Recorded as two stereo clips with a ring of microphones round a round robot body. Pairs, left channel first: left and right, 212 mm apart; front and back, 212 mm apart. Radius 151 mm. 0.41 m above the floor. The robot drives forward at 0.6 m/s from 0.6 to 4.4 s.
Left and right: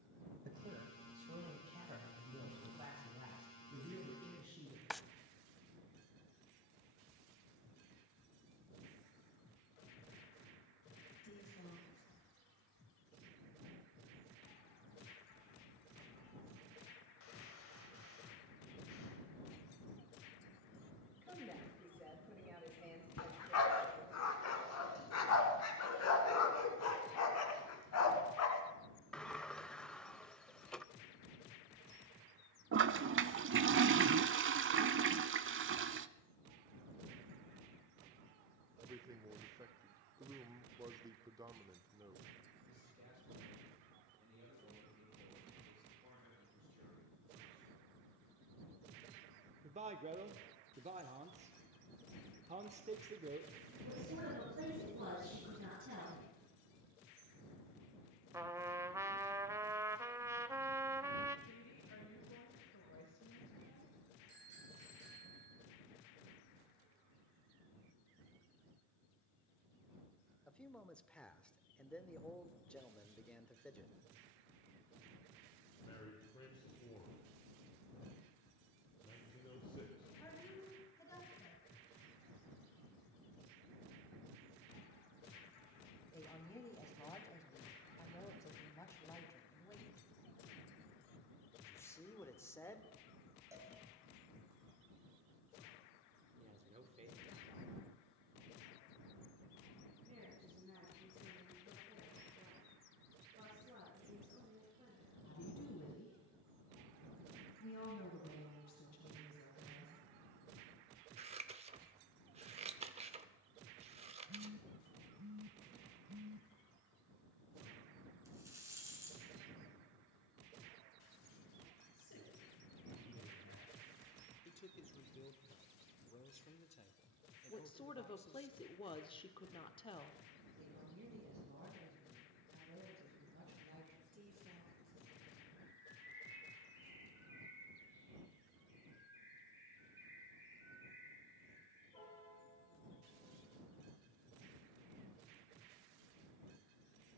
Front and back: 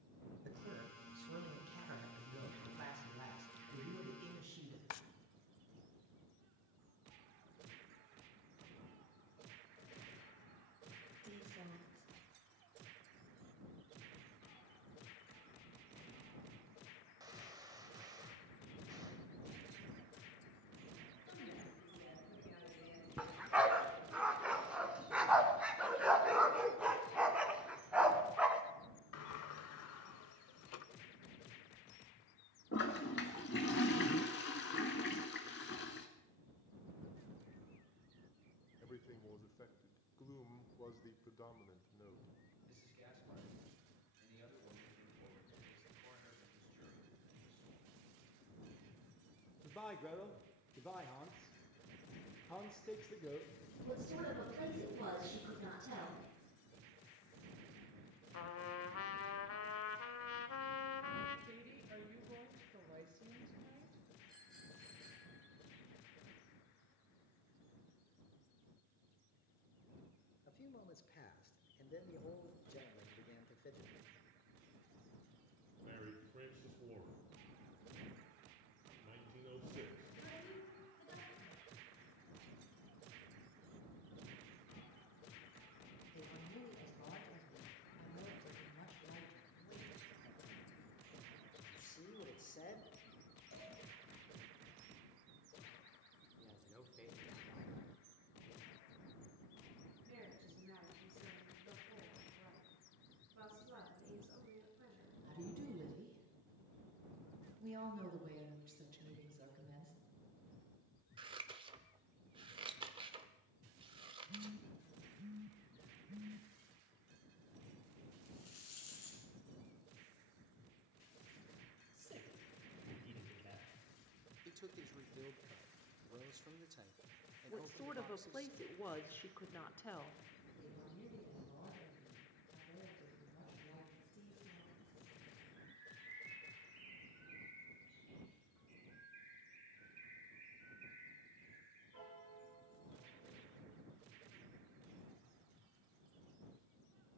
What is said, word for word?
The clerk, swinging a cataract at the edge of a glass glass, revealed the inner sheet of default. Come back, he said, putting out his hands to Everything was affected. Gloom was the predominant note. Missus Gaspard and the other woman at the door faced the coroner and his jury. Goodbye, Gretel. Goodbye, Hans. Hans takes the goat. What sort of a place it was, she could not tell. Katie, are you going to the Lyceum tonight? A few moments passed, and then the old gentleman began to fidget. Married Frances Warren, nineteen oh six. Are you the doctor? They are nearly as large as we, and relatively much lighter in weight. Did you see what it said? He has no faith in God. Marriage is a matter concerning both husband and wife. Lost love means only a pleasure. How do you do, Lily? We all know the way in which such meetings organize. Sit. Eating the cat. He took his refilled pen, rose from the table, and what sort of a place it was, she could not tell. They are nearly as large as we, and relatively much lighter. Default.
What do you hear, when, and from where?
0.5 s a man speaking: 145° right, 1.5 m; by 4.8 s 165° right, 3.5 m
4.9 s a drawer: straight ahead, 0.5 m
11.2 s a woman speaking: 130° left, 2 m
17.2 s a gunshot: 105° left, 1.5 m
21.2 s a woman speaking: 5° right, 9.5 m
23.2 s a dog barking: 95° left, 2 m
29.1 s a sliding door: 5° left, 0.7 m
32.7 s a toilet flushing: 55° right, 0.6 m
38.8 s a man speaking: 45° right, 0.7 m
42.6 s a man speaking: 160° right, 8 m
49.6 s a man speaking: 80° right, 0.9 m
53.8 s a woman speaking: 135° right, 7.5 m
58.3 s a trumpet: 10° right, 1.0 m
61.5 s a woman speaking: 130° left, 7 m
64.3 s a bicycle bell: 90° right, 8 m
70.5 s a man speaking: 5° left, 1.2 m
75.8 s a man speaking: 150° left, 1.7 m
80.2 s a woman speaking: 15° left, 6.5 m
86.1 s a woman speaking: 15° left, 3.5 m
91.6 s a man speaking: 20° left, 1.7 m
93.5 s a cowbell: 15° right, 3.5 m
96.4 s a man speaking: 100° right, 1.5 m
100.0 s a woman speaking: 160° right, 8 m
105.2 s a woman speaking: 130° left, 7 m
111.2 s scissors: 130° right, 0.6 m
114.3 s a phone buzzing: 125° right, 1.0 m
118.2 s a rattle: 15° right, 3.5 m
121.9 s a man speaking: 125° left, 8 m
124.5 s a man speaking: 120° left, 0.9 m
127.5 s a woman speaking: 70° left, 1.1 m
130.6 s a woman speaking: 65° right, 7.5 m
134.1 s a woman speaking: 40° right, 7 m
135.6 s a bird: 170° right, 4 m
141.9 s a piano: 170° left, 6 m